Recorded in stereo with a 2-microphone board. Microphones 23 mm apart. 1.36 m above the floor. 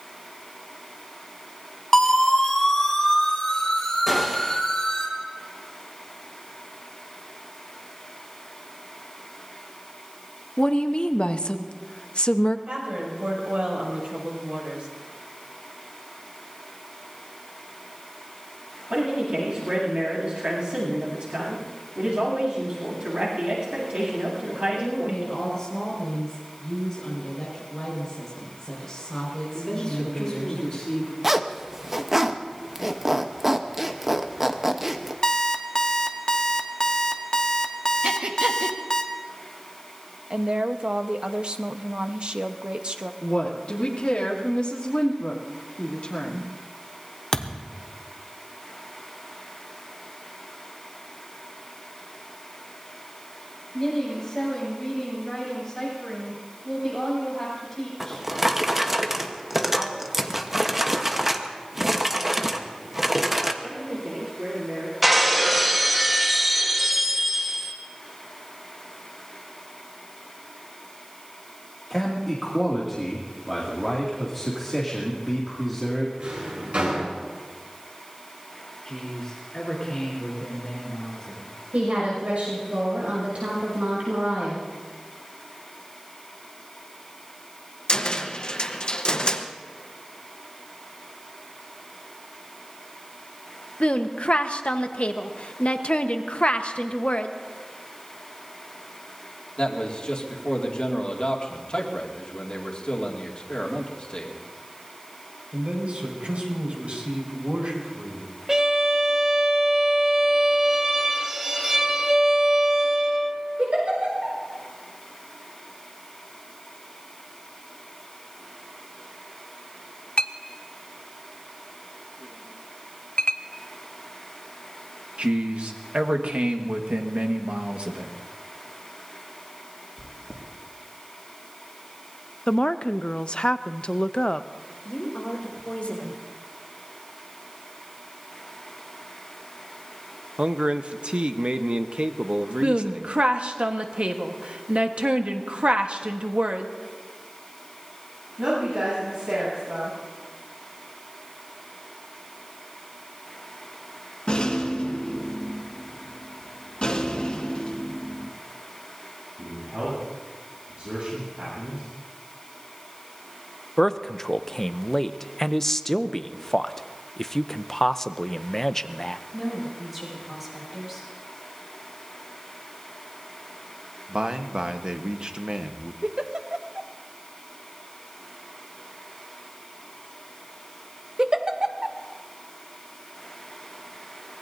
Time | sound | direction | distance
1.9 | a siren | 25° left (ahead or behind) | 3 m
4.1 | a gunshot | 10° right (ahead or behind) | 1.9 m
10.6 | a woman speaking | 55° left (ahead or behind) | 0.9 m
12.7 | a woman speaking | 80° right | 6.5 m
18.9 | a man speaking | 60° right (ahead or behind) | 9 m
24.8 | a woman speaking | 20° left (ahead or behind) | 5 m
29.5 | a man speaking | 25° left (ahead or behind) | 10 m
31.2 | a zipper | 20° right (ahead or behind) | 0.9 m
35.2 | an alarm clock | 35° left (ahead or behind) | 1.1 m
38.0 | breathing | 65° right (ahead or behind) | 1.4 m
40.3 | a woman speaking | 55° right (ahead or behind) | 1.0 m
43.2 | a woman speaking | 60° left (ahead or behind) | 2.5 m
47.3 | a thud | 35° left (ahead or behind) | 1.4 m
53.7 | a woman speaking | 20° left (ahead or behind) | 7.5 m
58.0 | a drawer | 10° right (ahead or behind) | 1.0 m
63.6 | a man speaking | 55° right (ahead or behind) | 3.5 m
65.0 | breaking glass | 5° right (ahead or behind) | 1.2 m
71.9 | a man speaking | 5° left (ahead or behind) | 2.5 m
76.2 | a drawer | 70° right (ahead or behind) | 8.5 m
78.8 | a man speaking | 30° left (ahead or behind) | 3.5 m
81.7 | a woman speaking | 85° right | 6 m
87.9 | a cupboard door | 45° left (ahead or behind) | 1.0 m
93.8 | a woman speaking | 75° left (ahead or behind) | 1.1 m
99.6 | a man speaking | 50° left (ahead or behind) | 2 m
105.5 | a man speaking | 85° right | 4.5 m
108.5 | a violin | 25° right (ahead or behind) | 1.2 m
113.6 | a giggle | 80° right | 7.5 m
120.2 | a clink | 55° left (ahead or behind) | 0.7 m
125.2 | a man speaking | 85° right | 1.5 m
130.0 | chewing | 20° left (ahead or behind) | 1.9 m
132.5 | a woman speaking | 50° left (ahead or behind) | 0.5 m
134.8 | a woman speaking | 75° left (ahead or behind) | 4.5 m
140.4 | a man speaking | 65° right (ahead or behind) | 0.8 m
142.6 | a woman speaking | 75° right (ahead or behind) | 1.2 m
148.4 | a woman speaking | 80° right | 9 m
154.3 | a rattle | 50° left (ahead or behind) | 1.6 m
159.4 | a man speaking | 60° right (ahead or behind) | 9 m
163.8 | a man speaking | 20° left (ahead or behind) | 0.6 m
169.3 | a woman speaking | 15° right (ahead or behind) | 7 m
174.1 | a man speaking | 45° right (ahead or behind) | 1.0 m
176.0 | a giggle | 50° right (ahead or behind) | 0.9 m
181.2 | a giggle | 35° right (ahead or behind) | 0.9 m